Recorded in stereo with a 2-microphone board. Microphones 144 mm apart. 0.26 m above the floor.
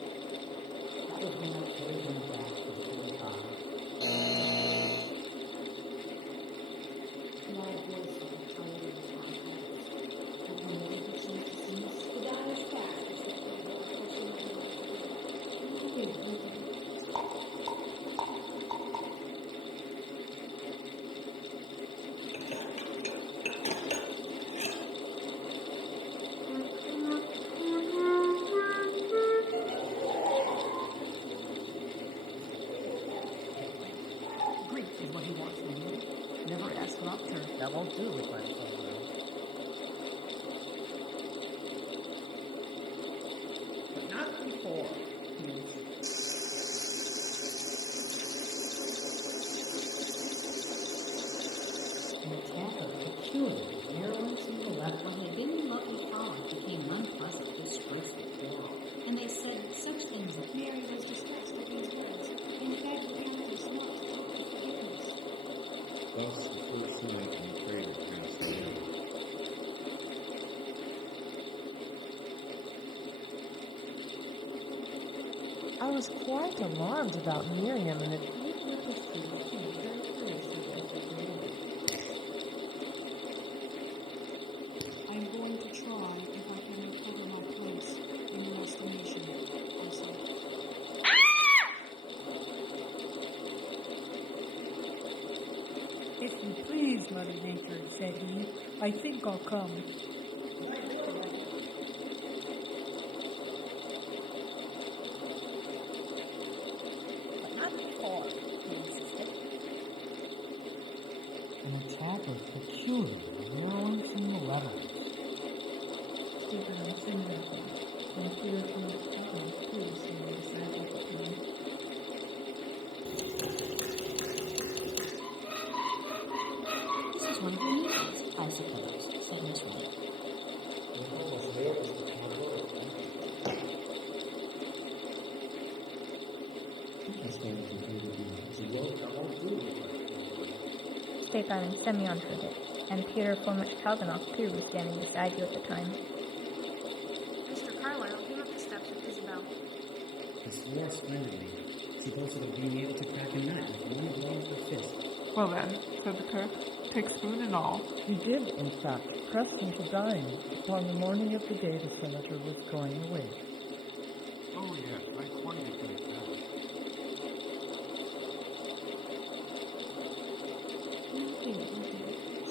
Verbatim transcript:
That won't do with my phone. But not before. An attack of peculiar virulence in the left when the Bindi Lucky College became unpleasant disgraceful quarrel, and they said such things that Mary was distressed at these words, and begged the Countess not to talk of forgiveness. Thus the first night in the cradle passed away. I was quite alarmed about Miriam and the great group of people who were very curious about their baby. I'm going to try if I can recover my place in the estimation, I said. If you please, Mother Nature, said he, I think I'll come. But not before, he insisted. An attack of peculiar virulence in the letters. Stupid and significant, and clear from the problems previously in the scientific opinion. One of the nieces, I suppose, said Miss White. Stefan and Semyon heard it, and Peter Fomitch-Kalganov too was standing beside you at the time. Mister Carlyle came up the steps with Isabel. He swore splendidly. She boasted of being able to crack a nut with one blow of her fist. Well then, said the cook, take spoon and all. He did, in fact, press him to dine upon the morning of the day the senator was going away. Oh yes, I quite agree with that. Nothing, nothing.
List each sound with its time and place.
1.1 s a man speaking: 5° right (ahead or behind), 7.5 m; by 3.6 s 30° right (ahead or behind), 7.5 m
4.0 s a buzzer: 30° left (ahead or behind), 0.9 m
7.5 s a woman speaking: 30° left (ahead or behind), 3.5 m
12.2 s a woman speaking: 40° right (ahead or behind), 7.5 m
15.6 s a woman speaking: 60° left (ahead or behind), 7.5 m
17.1 s a rattle: 25° right (ahead or behind), 7.5 m
22.3 s dishes clattering: 55° left (ahead or behind), 3.5 m
26.5 s a flute: 10° left (ahead or behind), 3 m
29.5 s laughter: 80° left, 7 m
34.6 s a man speaking: 20° left (ahead or behind), 2.5 m
37.6 s a man speaking: 25° right (ahead or behind), 1.3 m
44.0 s a woman speaking: 5° right (ahead or behind), 4.5 m
46.0 s frying: 25° right (ahead or behind), 2.0 m
52.2 s a man speaking: centre (ahead or behind), 6.5 m
55.0 s a woman speaking: 45° left (ahead or behind), 3.5 m
60.5 s a woman speaking: 55° right (ahead or behind), 3 m
66.2 s a man speaking: 70° left (ahead or behind), 3.5 m
68.4 s whispering: 30° left (ahead or behind), 5.5 m
75.8 s a woman speaking: 20° left (ahead or behind), 1.1 m
78.3 s a woman speaking: 20° left (ahead or behind), 5.5 m
81.9 s a finger snap: 30° left (ahead or behind), 5 m
85.1 s a woman speaking: 60° left (ahead or behind), 2 m
91.0 s a scream: 10° left (ahead or behind), 2 m
96.2 s a woman speaking: 15° left (ahead or behind), 1.7 m
100.6 s a man speaking: 65° right (ahead or behind), 5.5 m
107.4 s a woman speaking: 35° right (ahead or behind), 1.2 m
111.6 s a man speaking: 45° right (ahead or behind), 2 m
116.4 s a woman speaking: 65° left (ahead or behind), 3.5 m
123.0 s ticking: 40° left (ahead or behind), 6 m
125.2 s a squeak: 10° left (ahead or behind), 1.0 m
127.1 s a woman speaking: 35° right (ahead or behind), 2.5 m
130.9 s a man speaking: 55° right (ahead or behind), 8 m
133.0 s a drawer: 30° right (ahead or behind), 7 m
137.1 s a man speaking: 55° left (ahead or behind), 5 m
139.0 s a man speaking: 20° right (ahead or behind), 6 m
141.2 s a woman speaking: 10° left (ahead or behind), 1.0 m
147.5 s a woman speaking: centre (ahead or behind), 3.5 m
150.4 s a man speaking: 75° left (ahead or behind), 4.5 m
155.4 s a woman speaking: 10° left (ahead or behind), 1.5 m
158.1 s a woman speaking: 15° right (ahead or behind), 0.9 m
164.5 s a man speaking: 10° left (ahead or behind), 2.5 m
171.1 s a woman speaking: 50° right (ahead or behind), 2.5 m